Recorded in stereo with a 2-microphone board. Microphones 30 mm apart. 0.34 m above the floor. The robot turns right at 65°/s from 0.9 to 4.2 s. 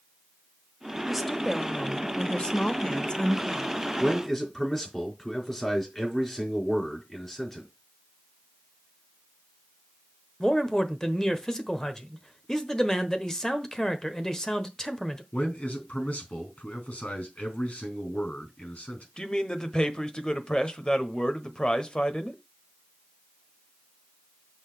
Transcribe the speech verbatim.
He stood there a moment with her small hands unclasped. When is it permissible to emphasize every single word in a sentence? More important than mere physical hygiene is the demand that a sound character and a sound temperament... When is it permissible to emphasize every single word in a sentence? Do you mean that the paper is to go to press without a word of the prize fight in it?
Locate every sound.
1.1 s a woman speaking: 15° right, 1.0 m; by 3.7 s 155° left, 1.0 m
4.0 s a man speaking: 5° left (ahead or behind), 3.5 m; by 7.7 s 15° left (ahead or behind), 3.5 m
10.4 s a man speaking: 20° left (ahead or behind), 1.0 m
15.3 s a man speaking: 60° left (ahead or behind), 3.5 m
19.2 s a man speaking: 30° left (ahead or behind), 1.0 m